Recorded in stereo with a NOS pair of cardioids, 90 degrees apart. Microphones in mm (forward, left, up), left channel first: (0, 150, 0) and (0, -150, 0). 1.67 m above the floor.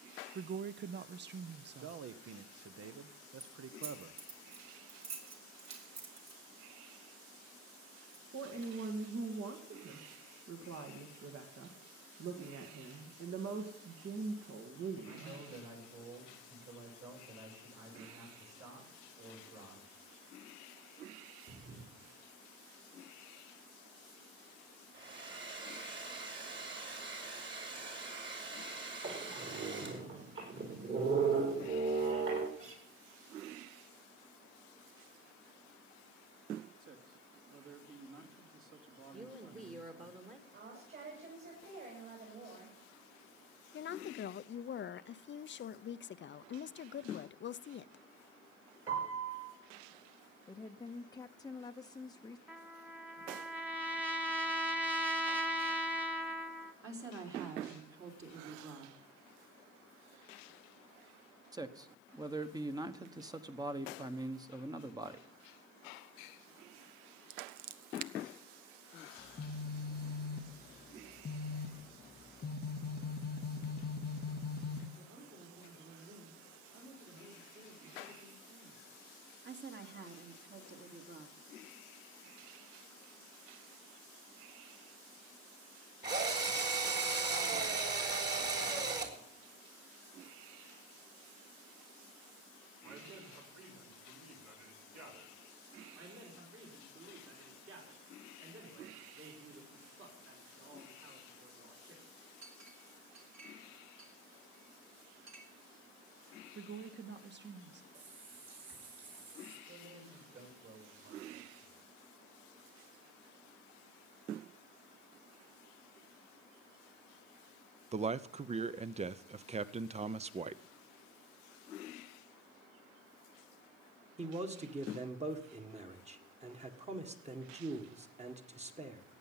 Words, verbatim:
Grigori could not restrain himself. Golly, Phoenix, said David. That's pretty clever. For anyone who wants it, replied Miss Rebecca, looking at him in the most gentle way. I know that I told until I felt that I should either have to stop or try. You and we are about alike. All stratagems are fair in eleven war. You're not the girl you were a few short weeks ago, and Mister Goodwood will see it. It had been Captain Levison's re- I said I had and hoped it would be wrong. Six. Whether it be united to such a body by means of another body. I said I had and hoped it would be brought. My men have reason to believe that it is gathered. My men have reason to believe that it is gathered. And anyway, they do the fuck that all the houses were lost in. Grigori could not restrain himself. The Life, Career, and Death of Captain Thomas White. He was to give them both in marriage, and had promised them jewels and to spare.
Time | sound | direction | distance
0.3 | a woman speaking | 40° right | 0.5 m
1.8 | a man speaking | 55° right | 1.0 m
3.4 | keys jangling | 65° right | 3 m
8.3 | a woman speaking | 55° right | 2 m
15.1 | a man speaking | 65° right | 7 m
21.5 | a thud | 50° right | 4.5 m
24.9 | a hair dryer | 40° right | 4 m
29.0 | a squeak | 45° right | 5.5 m
32.6 | a guitar | 45° right | 7 m
36.8 | a man speaking | 50° right | 3 m
39.1 | a woman speaking | 25° right | 2.0 m
40.5 | a woman speaking | 45° right | 5.5 m
43.7 | a woman speaking | 40° left | 0.5 m
48.9 | a piano | 45° right | 6 m
50.5 | a woman speaking | 15° left | 0.7 m
52.5 | a trumpet | 5° right | 1.8 m
56.8 | a woman speaking | 50° right | 4 m
61.5 | a man speaking | 15° right | 1.1 m
67.3 | scissors | 70° right | 0.7 m
69.2 | a phone buzzing | 35° left | 0.8 m
75.0 | a man speaking | 55° right | 5.5 m
79.5 | a woman speaking | 40° right | 2 m
86.0 | a drill | 35° right | 3.5 m
92.8 | a man speaking | 65° right | 5 m
95.9 | a man speaking | 50° right | 4.5 m
102.4 | a clink | 65° right | 3.5 m
106.5 | a woman speaking | 40° right | 1.7 m
107.9 | a running tap | 70° right | 7 m
109.7 | a man speaking | 50° right | 6.5 m
117.9 | a man speaking | 20° right | 0.6 m
124.2 | a man speaking | 20° right | 1.7 m